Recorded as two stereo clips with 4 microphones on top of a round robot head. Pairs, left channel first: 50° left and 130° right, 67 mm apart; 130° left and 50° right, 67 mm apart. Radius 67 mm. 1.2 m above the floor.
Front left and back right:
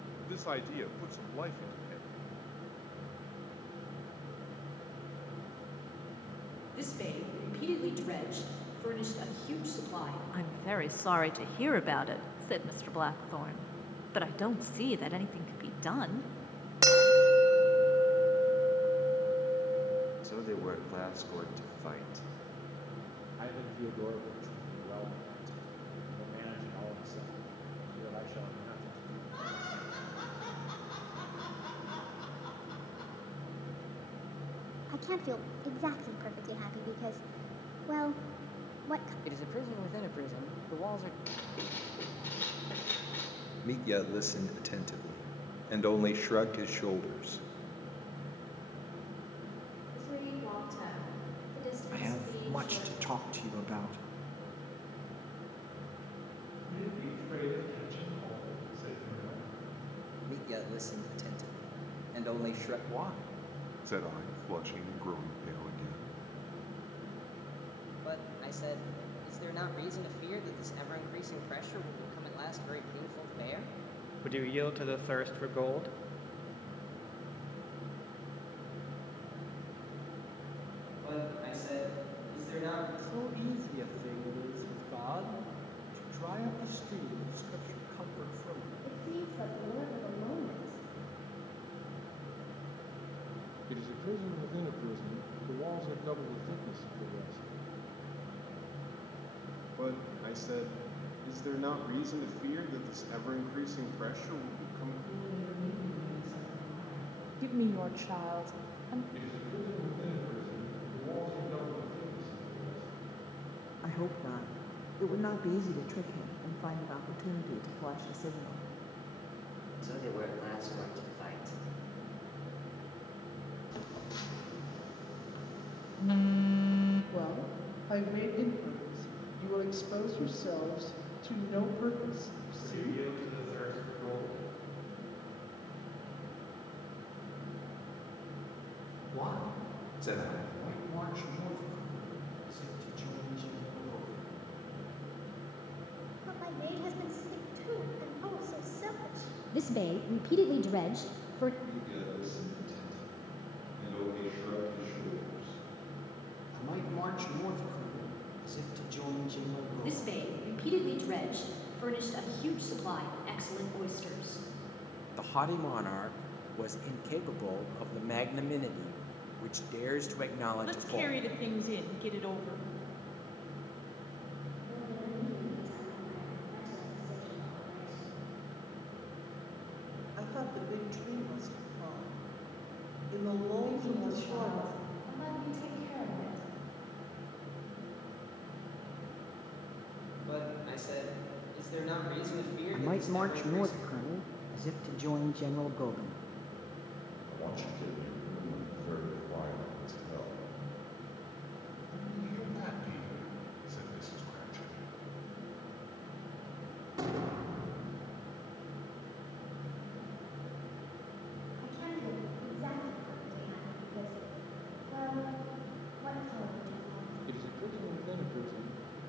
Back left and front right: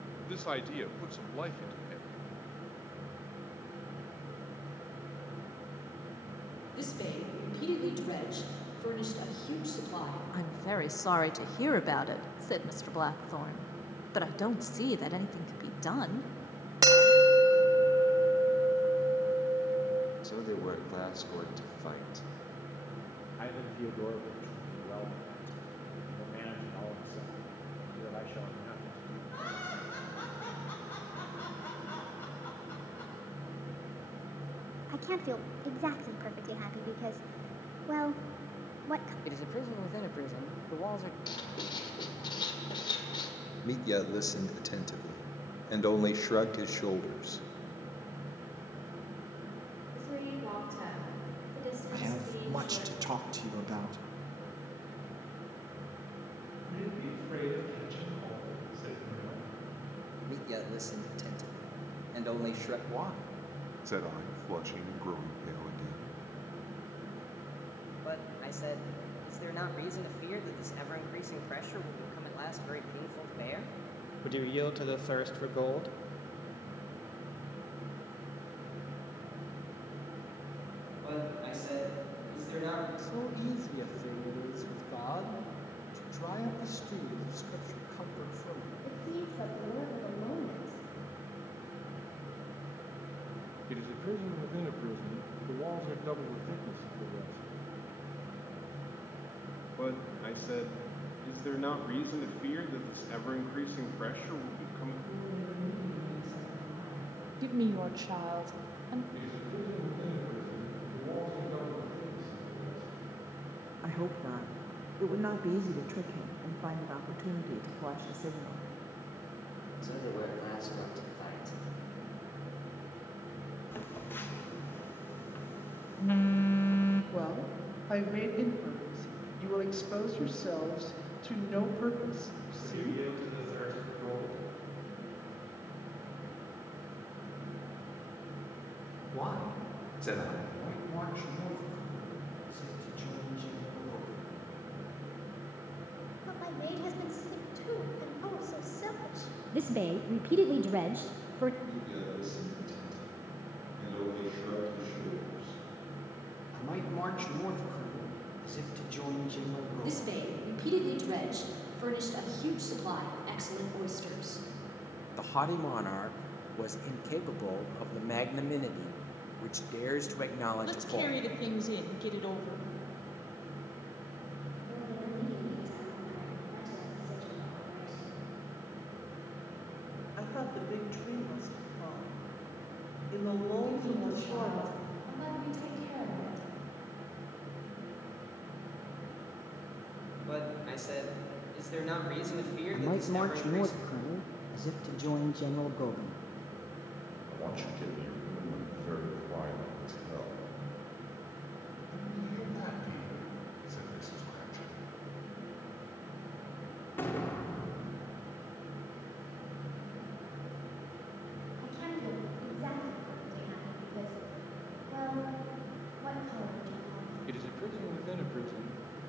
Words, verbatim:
This idea put some life into him. This bay, repeatedly dredged, furnished a huge supply. I'm very sorry to hear about it, said Mister Blackthorne, but I don't see that anything can be done. So they were at last going to fight. Ivan Fyodorovich will be well pleased. He will manage it all himself, so that I shall have nothing to do with it. I can't feel exactly perfectly happy because, well, what... It is a prison within a prison. The walls are... Mitya listened attentively, and only shrugged his shoulders. I have much to talk to you about. Would you be afraid of catching cold? Said Bruno. Mitya listened attentively, and only shrugged. Why? Said I, flushing and growing pale again. But, I said, is there not reason to fear that this ever-increasing pressure will become at last very painful to bear? Would you yield to the thirst for gold? But, I said, is there not... So easy a thing it is with God, to dry up the streams of scripture comfort from him. It seems but the work of a moment. It is a prison within a prison. The walls are double the thickness of the rest. But, I said, is there not reason to fear that this ever-increasing pressure will become... Give me your child. And it is a prison within a prison. The walls are double the thickness of the rest. I hope not. It would not be easy to trick him and find an opportunity to flash a signal. So they were at last going to fight. Well, I've made inquiries. You will expose yourselves to no purpose. Would you yield to the thirst for gold? Why? Said I. White march north said to join General. But my maid has been sick too, and oh, so selfish. This bay, repeatedly dredged, for... Mitya listened attentively, and only shrugged his shoulders. I might march north, Colonel, as if to join General Gordon. This bay, repeatedly dredged, furnished a huge supply of excellent oysters. The haughty monarch was incapable of the magnanimity which dares to acknowledge Let's a fault. Let's carry the things in and get it over. I thought the big tree must have fallen. In the lulls of the struggle. And let me take care of it. But, I said, is there not reason to fear I that might march north, Colonel, as if to join General Gordon. I want you to get near Bruno very quietly as well. When will you that be? Said Missus Cratchit. I can't feel exactly perfectly happy because, well, what color would you call it? It is a prison within a prison.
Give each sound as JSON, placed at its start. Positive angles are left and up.
{"t": 0.2, "sound": "a man speaking", "azimuth_deg": 65, "distance_m": 0.6}
{"t": 6.7, "sound": "a woman speaking", "azimuth_deg": 110, "distance_m": 4.0}
{"t": 10.3, "sound": "a woman speaking", "azimuth_deg": 110, "distance_m": 0.8}
{"t": 16.8, "sound": "a bell", "azimuth_deg": -90, "distance_m": 1.9}
{"t": 20.2, "sound": "a man speaking", "azimuth_deg": 105, "distance_m": 1.5}
{"t": 23.4, "sound": "a man speaking", "azimuth_deg": -170, "distance_m": 1.3}
{"t": 29.3, "sound": "laughter", "azimuth_deg": 65, "distance_m": 7.0}
{"t": 34.9, "sound": "a woman speaking", "azimuth_deg": -95, "distance_m": 0.8}
{"t": 39.2, "sound": "a man speaking", "azimuth_deg": 90, "distance_m": 0.7}
{"t": 41.3, "sound": "writing", "azimuth_deg": 115, "distance_m": 1.5}
{"t": 43.6, "sound": "a man speaking", "azimuth_deg": 100, "distance_m": 1.0}
{"t": 50.0, "sound": "a woman speaking", "azimuth_deg": 5, "distance_m": 4.5}
{"t": 51.9, "sound": "a man speaking", "azimuth_deg": -70, "distance_m": 1.6}
{"t": 56.7, "sound": "a man speaking", "azimuth_deg": -80, "distance_m": 7.0}
{"t": 60.3, "sound": "a man speaking", "azimuth_deg": -85, "distance_m": 1.8}
{"t": 62.9, "sound": "a man speaking", "azimuth_deg": -85, "distance_m": 1.0}
{"t": 68.0, "sound": "a man speaking", "azimuth_deg": 80, "distance_m": 1.7}
{"t": 74.2, "sound": "a man speaking", "azimuth_deg": 120, "distance_m": 0.8}
{"t": 81.0, "sound": "a man speaking", "azimuth_deg": -70, "distance_m": 8.5}
{"t": 83.0, "sound": "a man speaking", "azimuth_deg": 170, "distance_m": 2.0}
{"t": 88.8, "sound": "a woman speaking", "azimuth_deg": 90, "distance_m": 3.0}
{"t": 93.7, "sound": "a man speaking", "azimuth_deg": -110, "distance_m": 1.2}
{"t": 99.8, "sound": "a man speaking", "azimuth_deg": -165, "distance_m": 2.0}
{"t": 105.0, "sound": "a woman speaking", "azimuth_deg": -30, "distance_m": 5.5}
{"t": 107.4, "sound": "a woman speaking", "azimuth_deg": -80, "distance_m": 1.4}
{"t": 109.1, "sound": "a man speaking", "azimuth_deg": -35, "distance_m": 6.0}
{"t": 113.8, "sound": "a woman speaking", "azimuth_deg": 5, "distance_m": 1.1}
{"t": 119.8, "sound": "a man speaking", "azimuth_deg": 105, "distance_m": 4.5}
{"t": 123.7, "sound": "a phone buzzing", "azimuth_deg": 70, "distance_m": 1.5}
{"t": 127.1, "sound": "a woman speaking", "azimuth_deg": 50, "distance_m": 2.5}
{"t": 132.6, "sound": "a man speaking", "azimuth_deg": -5, "distance_m": 4.5}
{"t": 139.1, "sound": "a man speaking", "azimuth_deg": 55, "distance_m": 4.0}
{"t": 140.5, "sound": "a man speaking", "azimuth_deg": 65, "distance_m": 7.5}
{"t": 146.3, "sound": "a woman speaking", "azimuth_deg": 175, "distance_m": 2.5}
{"t": 149.5, "sound": "a woman speaking", "azimuth_deg": 10, "distance_m": 0.7}
{"t": 151.6, "sound": "a man speaking", "azimuth_deg": -60, "distance_m": 9.0}
{"t": 156.5, "sound": "a man speaking", "azimuth_deg": 55, "distance_m": 3.5}
{"t": 159.8, "sound": "a woman speaking", "azimuth_deg": -20, "distance_m": 3.5}
{"t": 165.2, "sound": "a man speaking", "azimuth_deg": 90, "distance_m": 1.1}
{"t": 170.7, "sound": "a woman speaking", "azimuth_deg": 115, "distance_m": 2.0}
{"t": 174.7, "sound": "a woman speaking", "azimuth_deg": -80, "distance_m": 4.5}
{"t": 180.2, "sound": "a woman speaking", "azimuth_deg": -175, "distance_m": 2.5}
{"t": 183.6, "sound": "a woman speaking", "azimuth_deg": -10, "distance_m": 7.0}
{"t": 190.3, "sound": "a man speaking", "azimuth_deg": 45, "distance_m": 4.5}
{"t": 192.7, "sound": "a man speaking", "azimuth_deg": 125, "distance_m": 0.7}
{"t": 197.3, "sound": "a man speaking", "azimuth_deg": 25, "distance_m": 4.5}
{"t": 201.9, "sound": "a man speaking", "azimuth_deg": 85, "distance_m": 6.0}
{"t": 207.0, "sound": "an explosion", "azimuth_deg": -165, "distance_m": 1.9}
{"t": 211.6, "sound": "a woman speaking", "azimuth_deg": -85, "distance_m": 6.5}
{"t": 217.3, "sound": "a man speaking", "azimuth_deg": -145, "distance_m": 2.0}